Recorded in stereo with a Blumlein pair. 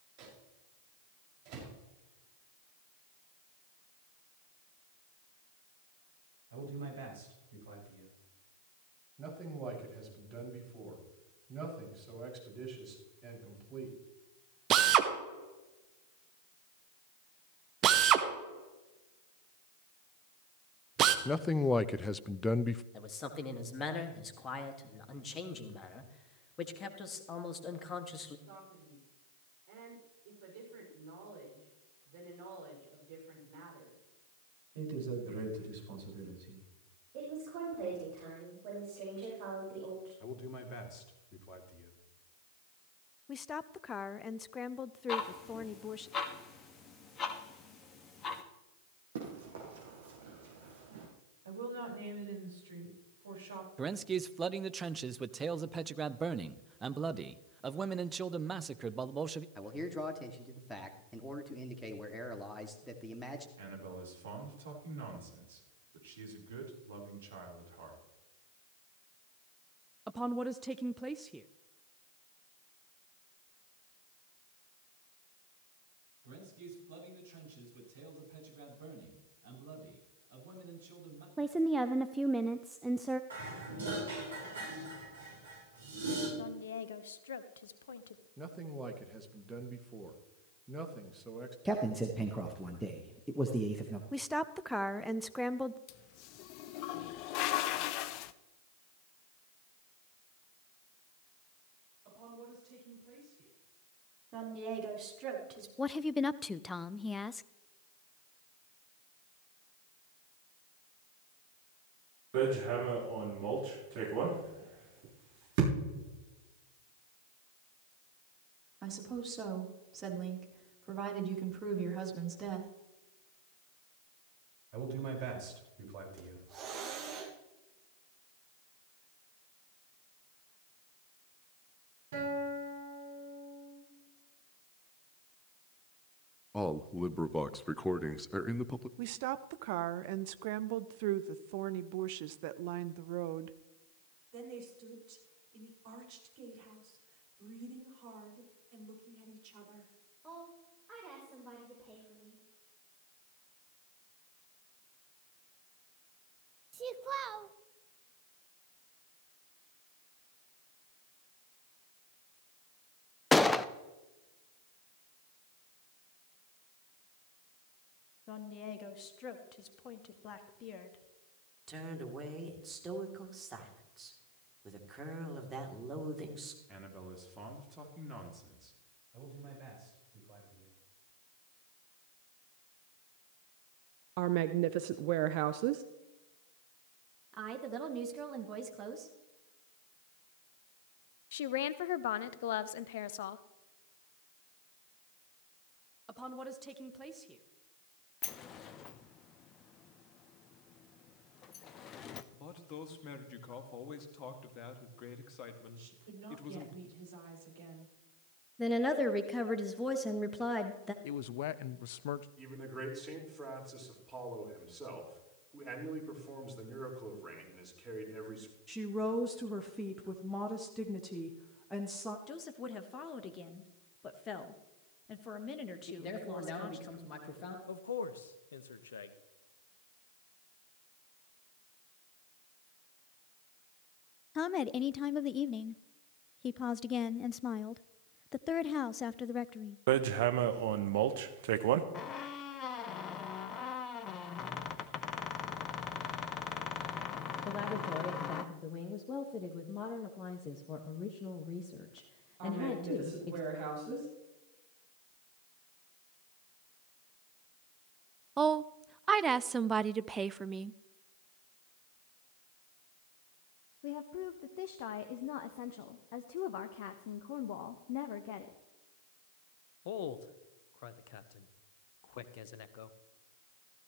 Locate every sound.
0.2 s a microwave: 40° right, 6.5 m
6.5 s a man speaking: 65° right, 7.5 m
9.2 s a man speaking: 25° right, 7 m
14.7 s a drill: 35° right, 1.4 m
21.2 s a man speaking: 10° left, 0.7 m
22.9 s a man speaking: 25° left, 2 m
28.5 s a man speaking: 55° right, 6.5 m
34.8 s a man speaking: 55° right, 6 m
37.1 s a woman speaking: 45° right, 5.5 m
40.2 s a man speaking: 35° left, 3 m
43.3 s a woman speaking: 20° left, 0.7 m
45.1 s ticking: 25° left, 1.8 m
49.1 s running footsteps: 60° right, 4.5 m
51.5 s a woman speaking: 70° right, 5.5 m
53.8 s a man speaking: 20° right, 0.8 m
59.5 s a man speaking: 5° left, 2.5 m
63.6 s a man speaking: 60° right, 4.5 m
70.1 s a woman speaking: 10° right, 0.6 m
76.2 s a man speaking: 60° right, 8 m
81.4 s a woman speaking: 10° right, 0.7 m
83.3 s dishes clattering: 70° right, 7.5 m
86.4 s a woman speaking: 65° left, 1.2 m
88.4 s a man speaking: 10° right, 2 m
91.7 s a man speaking: 5° right, 1.5 m
94.1 s a woman speaking: straight ahead, 0.9 m
95.9 s a toilet flushing: 45° left, 0.6 m
102.0 s a woman speaking: 35° right, 6 m
104.3 s a woman speaking: 35° right, 5 m
105.8 s a woman speaking: 10° left, 0.6 m
112.3 s hammering: 50° right, 8 m
118.8 s a woman speaking: 25° right, 4 m
124.7 s a man speaking: 45° right, 5.5 m
126.2 s a hiss: 30° right, 3 m
132.1 s a guitar: 55° right, 7.5 m
136.5 s a man speaking: 5° left, 0.9 m
139.0 s a woman speaking: 50° right, 0.8 m
144.3 s a woman speaking: 40° right, 6 m
150.2 s a woman speaking: 10° right, 5 m
156.7 s a child speaking: 25° right, 1.0 m
163.3 s a gunshot: 10° left, 0.6 m
168.3 s a woman speaking: 35° left, 2 m
171.7 s a woman speaking: 20° right, 3 m
176.7 s a man speaking: 15° right, 3 m
179.1 s a man speaking: 35° right, 5 m
184.2 s a woman speaking: 45° right, 0.7 m
187.3 s a woman speaking: 30° right, 2.5 m
191.3 s a woman speaking: 55° left, 0.7 m
196.1 s a woman speaking: 10° right, 1.8 m
198.2 s a sliding door: 30° left, 0.9 m
202.3 s a man speaking: 35° left, 2 m
205.8 s a woman speaking: 60° right, 6 m
208.6 s a woman speaking: 5° left, 1.6 m
211.0 s a man speaking: 55° left, 0.7 m
212.4 s a man speaking: 10° right, 5 m
218.7 s a woman speaking: straight ahead, 1.8 m
222.3 s a woman speaking: 25° left, 1.4 m
225.9 s a man speaking: 35° left, 2.5 m
227.7 s a man speaking: 70° left, 1.0 m
234.3 s a woman speaking: 25° left, 0.5 m
239.9 s hammering: 55° right, 1.0 m
241.9 s a squeak: 30° left, 1.0 m
247.4 s a woman speaking: 25° left, 1.8 m
252.4 s a woman speaking: 45° right, 7 m
258.4 s a woman speaking: 20° right, 0.5 m
263.8 s a woman speaking: 50° left, 1.1 m
269.9 s a man speaking: 50° left, 1.0 m